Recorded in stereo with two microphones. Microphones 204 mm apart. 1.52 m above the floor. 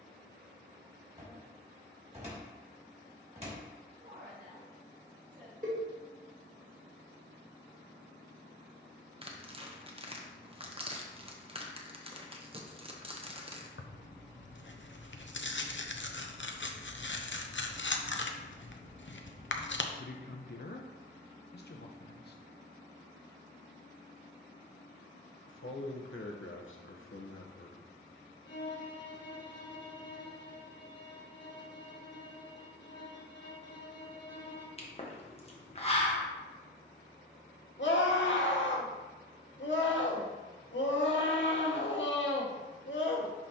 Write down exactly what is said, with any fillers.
Did he come here? Mister Waffles. Following paragraphs are from that book.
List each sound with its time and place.
1.2 s a cupboard door: 35° right (ahead or behind), 2.5 m
4.0 s a woman speaking: 40° right (ahead or behind), 2 m
5.6 s a cowbell: 40° right (ahead or behind), 2.0 m
9.2 s tearing paper: 30° right (ahead or behind), 0.9 m
13.8 s tearing paper: 70° left (ahead or behind), 0.7 m
20.0 s a man speaking: 55° left (ahead or behind), 0.7 m
25.5 s a man speaking: 85° left, 1.0 m
28.4 s a violin: 60° left (ahead or behind), 1.4 m
34.8 s a pop: 30° left (ahead or behind), 1.3 m
37.8 s a scream: 70° left (ahead or behind), 1.7 m